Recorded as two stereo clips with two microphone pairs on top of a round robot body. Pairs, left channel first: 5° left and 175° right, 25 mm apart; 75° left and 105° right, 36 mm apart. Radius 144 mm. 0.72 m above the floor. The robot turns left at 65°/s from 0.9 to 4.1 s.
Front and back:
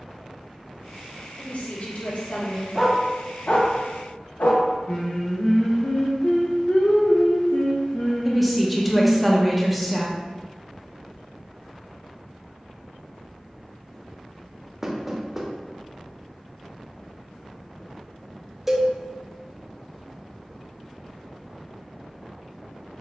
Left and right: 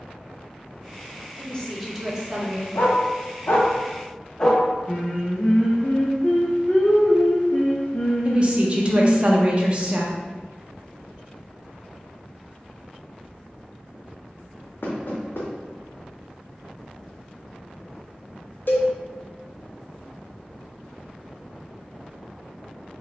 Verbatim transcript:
Forse ci due stare. I beseech you to accelerate your step.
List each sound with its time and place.
1.4 s a woman speaking: 15° left, 1.4 m; by 2.6 s 70° right, 1.4 m
2.8 s a dog barking: 90° left, 0.5 m; by 4.6 s 5° left, 0.5 m
4.9 s singing: 20° left, 0.5 m
8.2 s a woman speaking: 90° right, 0.8 m
14.8 s knocking: 105° left, 0.8 m
18.7 s a cowbell: 105° left, 0.9 m